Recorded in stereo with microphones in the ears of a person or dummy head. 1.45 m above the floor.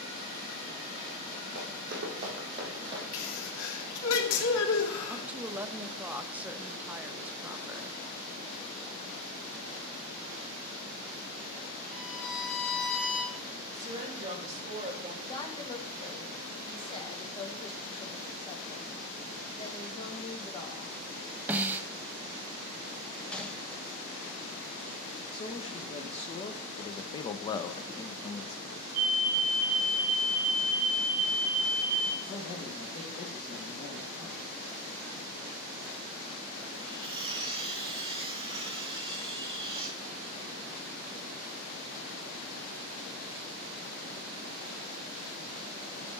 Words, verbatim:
Up to eleven o'clock, certain tire was proper. Surrender on the score of the Doctor looked late, he said, as though he was considering something. That there was no news at all. So she's got a sword. It is a fatal blow. So heavy, you take this is a very tough.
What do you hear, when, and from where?
1.6 s running footsteps: 50° right (ahead or behind), 5 m; by 3.0 s 25° right (ahead or behind), 3.5 m
3.1 s a sneeze: 85° left, 3 m
5.1 s a woman speaking: 5° right (ahead or behind), 0.7 m
11.9 s a violin: 60° left (ahead or behind), 3.5 m
13.7 s a woman speaking: 30° right (ahead or behind), 5 m
15.2 s a woman speaking: 25° left (ahead or behind), 2.5 m
21.5 s a snare drum: 5° right (ahead or behind), 0.7 m
23.3 s a gunshot: 5° left (ahead or behind), 0.9 m
25.3 s a woman speaking: 30° left (ahead or behind), 2 m
26.8 s a man speaking: 25° left (ahead or behind), 0.7 m
28.9 s a fire alarm: 65° right (ahead or behind), 5 m
32.2 s a man speaking: 30° left (ahead or behind), 2 m
36.8 s cutlery clinking: 30° right (ahead or behind), 1.6 m